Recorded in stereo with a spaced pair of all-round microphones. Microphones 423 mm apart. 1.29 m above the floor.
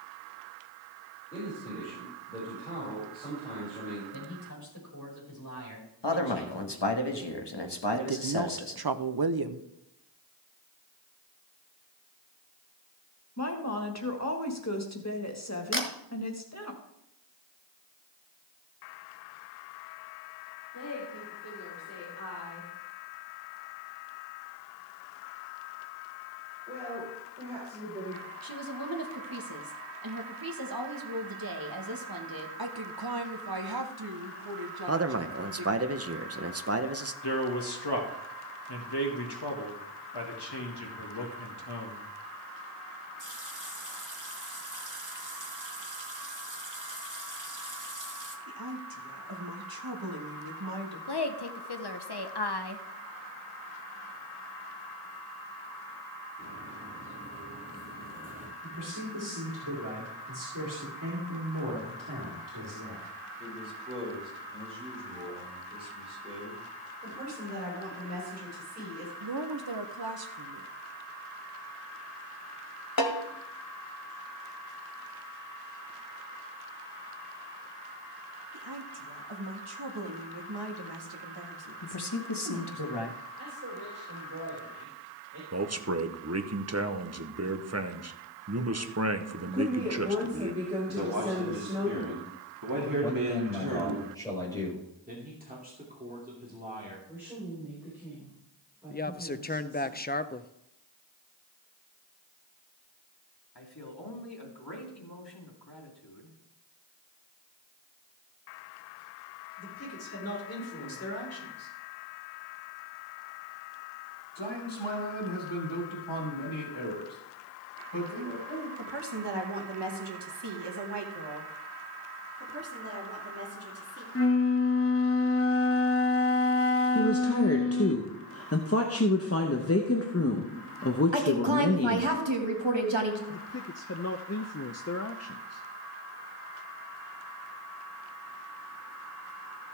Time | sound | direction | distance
1.3 | a man speaking | 20° left (ahead or behind) | 5.5 m
4.1 | a man speaking | 40° left (ahead or behind) | 5.5 m
6.0 | a man speaking | 65° left (ahead or behind) | 1.4 m
8.0 | a woman speaking | 55° right (ahead or behind) | 0.7 m
13.4 | a woman speaking | 35° left (ahead or behind) | 1.7 m
15.7 | a camera shutter | 25° left (ahead or behind) | 1.4 m
20.7 | a woman speaking | 45° left (ahead or behind) | 3.5 m
26.7 | a woman speaking | 20° right (ahead or behind) | 5.5 m
28.4 | a woman speaking | 50° right (ahead or behind) | 1.5 m
32.6 | a woman speaking | 55° right (ahead or behind) | 1.1 m
34.9 | a man speaking | 35° right (ahead or behind) | 0.7 m
37.2 | a man speaking | 65° left (ahead or behind) | 2 m
43.2 | a running tap | 45° right (ahead or behind) | 1.3 m
48.5 | a woman speaking | 50° right (ahead or behind) | 1.6 m
51.1 | a woman speaking | 60° left (ahead or behind) | 0.9 m
56.4 | footsteps | 30° right (ahead or behind) | 3.5 m
58.6 | a man speaking | 45° right (ahead or behind) | 3.5 m
63.4 | a man speaking | 10° right (ahead or behind) | 5.5 m
67.0 | a woman speaking | 20° right (ahead or behind) | 6 m
69.2 | a woman speaking | 55° right (ahead or behind) | 0.8 m
73.0 | a snare drum | 50° left (ahead or behind) | 1.7 m
78.5 | a woman speaking | 60° right (ahead or behind) | 1.8 m
81.8 | a man speaking | 60° left (ahead or behind) | 1.3 m
83.4 | a man speaking | 35° right (ahead or behind) | 4.5 m
85.5 | a man speaking | 35° right (ahead or behind) | 0.9 m
89.5 | a woman speaking | 15° right (ahead or behind) | 2.5 m
90.9 | a man speaking | 45° right (ahead or behind) | 2.5 m
93.0 | a man speaking | 10° left (ahead or behind) | 5 m
95.1 | a man speaking | 20° right (ahead or behind) | 2.5 m
97.1 | a woman speaking | 5° right (ahead or behind) | 5 m
98.9 | a woman speaking | 20° left (ahead or behind) | 0.5 m
103.5 | a man speaking | 65° left (ahead or behind) | 3 m
109.6 | a man speaking | 35° left (ahead or behind) | 5 m
114.3 | a man speaking | 70° left (ahead or behind) | 3.5 m
118.8 | a woman speaking | 65° right (ahead or behind) | 2 m
122.4 | a woman speaking | 35° right (ahead or behind) | 3 m
124.2 | a flute | 30° left (ahead or behind) | 0.9 m
127.0 | a woman speaking | 30° left (ahead or behind) | 0.9 m
131.1 | a woman speaking | 80° right | 1.9 m
133.3 | a man speaking | 35° left (ahead or behind) | 0.5 m